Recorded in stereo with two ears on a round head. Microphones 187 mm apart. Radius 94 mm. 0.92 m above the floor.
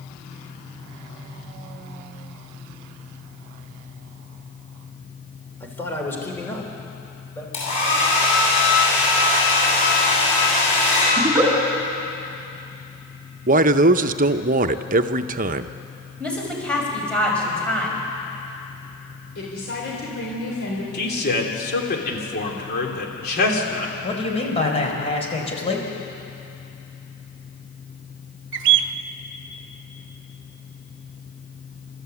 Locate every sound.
5.6 s a man speaking: 10° left (ahead or behind), 3 m
7.5 s a hair dryer: 30° left (ahead or behind), 9 m
11.2 s a giggle: 15° right (ahead or behind), 5.5 m
13.5 s a man speaking: 40° right (ahead or behind), 0.7 m
16.2 s a woman speaking: 5° left (ahead or behind), 5.5 m
19.4 s a woman speaking: 55° left (ahead or behind), 3.5 m
20.9 s a man speaking: 50° left (ahead or behind), 3 m
24.0 s a man speaking: 30° left (ahead or behind), 4 m
28.5 s a bird: 60° right (ahead or behind), 0.8 m